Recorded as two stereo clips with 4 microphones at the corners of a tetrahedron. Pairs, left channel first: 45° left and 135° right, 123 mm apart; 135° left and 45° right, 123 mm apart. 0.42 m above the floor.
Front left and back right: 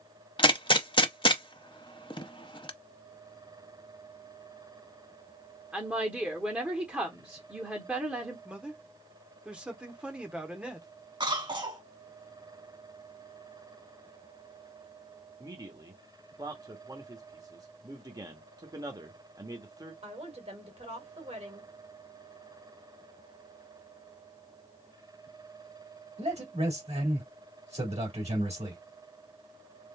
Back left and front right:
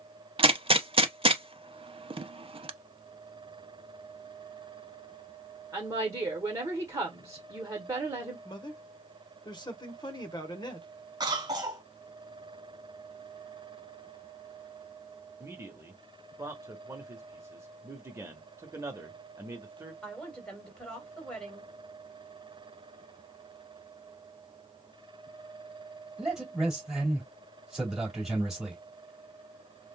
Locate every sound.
0.4 s a gunshot: straight ahead, 0.5 m
5.7 s a woman speaking: 70° right, 1.3 m
8.4 s a man speaking: 150° left, 1.0 m
11.2 s a cough: 90° right, 1.8 m
15.4 s a man speaking: 95° right, 1.0 m
20.0 s a woman speaking: 145° right, 2 m
26.2 s a man speaking: 130° right, 2 m